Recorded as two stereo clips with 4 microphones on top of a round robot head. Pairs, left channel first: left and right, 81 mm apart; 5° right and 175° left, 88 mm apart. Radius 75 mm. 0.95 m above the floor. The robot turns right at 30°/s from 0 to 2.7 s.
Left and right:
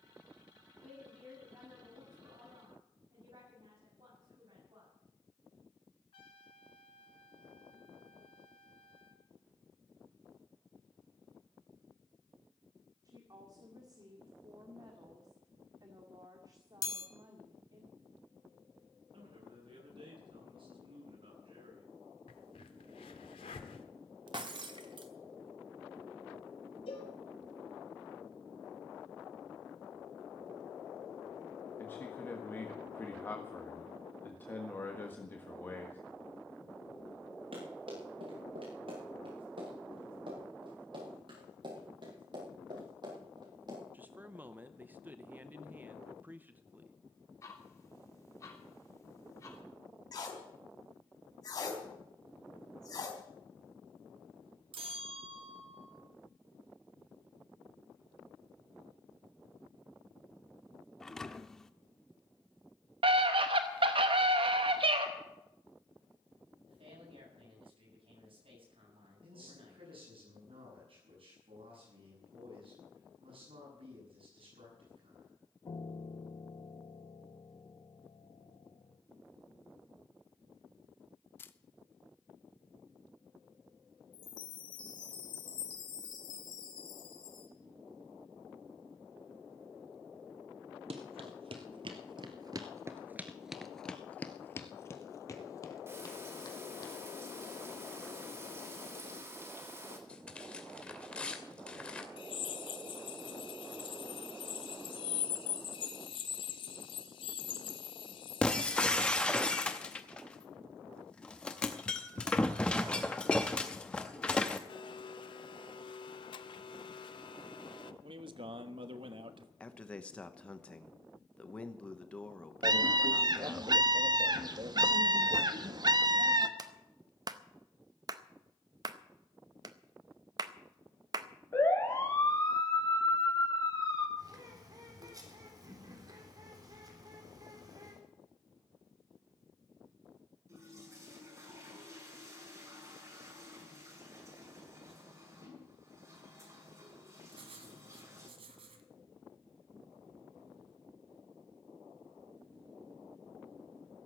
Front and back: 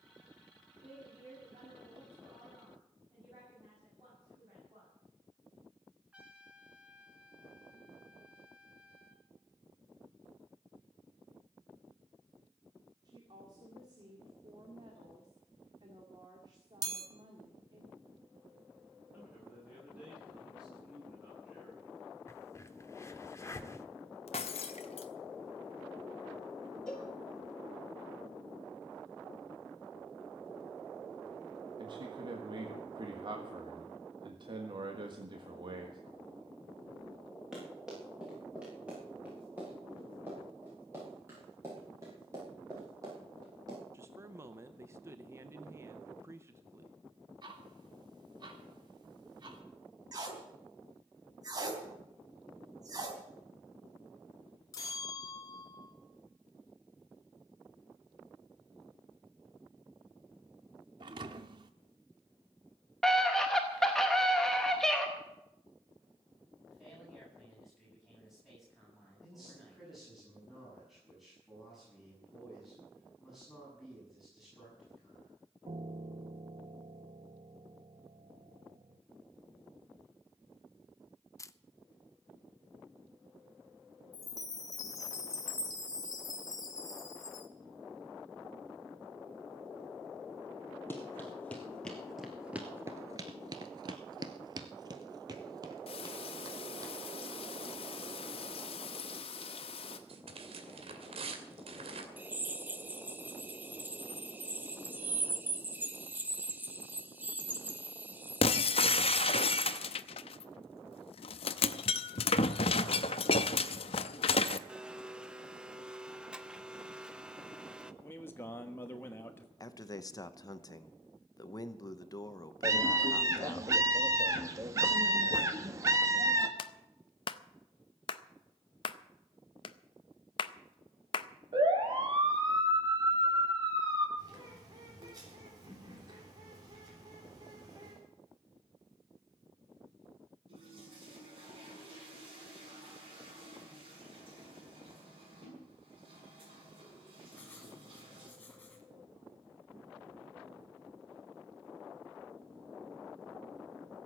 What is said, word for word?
made it weird that none of the wolves were all wrong, and he recognized at once who read what. She also received four medals and a large sum of money. I remember that the other day, Thomas is moving about there. And she could have made it pretty hot for her in ten or a dozen different ways. Just for a moment, they stood hand in hand appreciatively. Criticism of knowledge, which philosophy employs, must not be of this destructive kind. Gone, Mother went out. After they stopped hunting, the wind blew the door open and knocked out.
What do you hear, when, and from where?
0.8 s a woman speaking: 170° right, 8 m; by 4.9 s 115° right, 8 m
6.1 s a trumpet: 100° left, 3 m
13.1 s a woman speaking: 130° right, 2 m
16.8 s a chime: 135° left, 2.5 m
19.1 s a man speaking: 105° right, 9 m
22.3 s a crack: 55° left, 1.1 m
24.3 s breaking glass: 40° right, 0.8 m
26.9 s a cowbell: 80° left, 4.5 m
31.8 s a man speaking: 155° left, 1.5 m
37.5 s running footsteps: 95° right, 7.5 m; by 43.8 s 125° right, 7.5 m
43.9 s a man speaking: 145° right, 0.7 m
47.4 s ticking: 140° left, 3.5 m
50.1 s tape being pulled: 130° left, 4 m
54.7 s a bell: 65° right, 1.8 m
61.0 s a thud: 170° left, 0.6 m
63.0 s a scream: 90° right, 0.9 m
66.7 s a man speaking: 95° right, 8.5 m
69.2 s a man speaking: 95° right, 7.5 m
75.7 s a piano: 140° left, 0.6 m
81.4 s a camera shutter: 35° left, 0.8 m
84.1 s a chime: 45° left, 2.5 m
90.9 s running footsteps: 80° right, 2.0 m; by 96.9 s 130° left, 3 m
95.9 s frying: 25° right, 1.6 m
100.1 s tearing paper: 165° left, 2.5 m
102.2 s a drill: 105° left, 1.7 m
108.4 s breaking glass: 10° left, 0.6 m
114.7 s a blender: 95° left, 1.0 m
118.0 s a man speaking: 70° right, 1.2 m
119.6 s a man speaking: 20° left, 1.1 m
122.6 s a scream: 125° right, 1.2 m
126.6 s a clap: 40° right, 0.6 m
131.5 s a siren: 150° left, 3 m; by 134.1 s 125° left, 5.5 m
134.2 s a bird: 130° right, 3.5 m
140.5 s a toilet flushing: 140° right, 6.5 m
147.3 s writing: 80° right, 1.3 m